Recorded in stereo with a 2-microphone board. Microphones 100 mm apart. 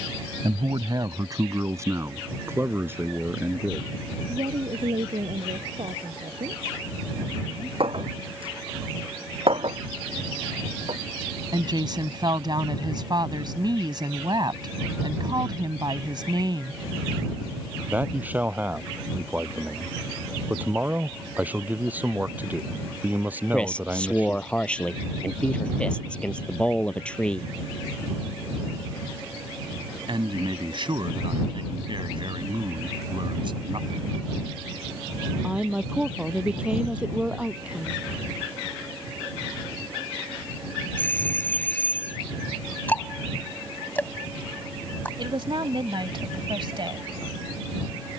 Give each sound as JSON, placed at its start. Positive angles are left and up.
{"t": 0.4, "sound": "a man speaking", "side_deg": -45}
{"t": 4.3, "sound": "a woman speaking", "side_deg": -60}
{"t": 7.8, "sound": "a clink", "side_deg": -60}
{"t": 11.5, "sound": "a woman speaking", "side_deg": -45}
{"t": 17.9, "sound": "a man speaking", "side_deg": -15}
{"t": 23.5, "sound": "a man speaking", "side_deg": 10}
{"t": 30.1, "sound": "a man speaking", "side_deg": -50}
{"t": 35.4, "sound": "a woman speaking", "side_deg": -10}
{"t": 41.0, "sound": "a doorbell", "side_deg": 15}
{"t": 42.9, "sound": "ticking", "side_deg": 15}
{"t": 45.2, "sound": "a woman speaking", "side_deg": -50}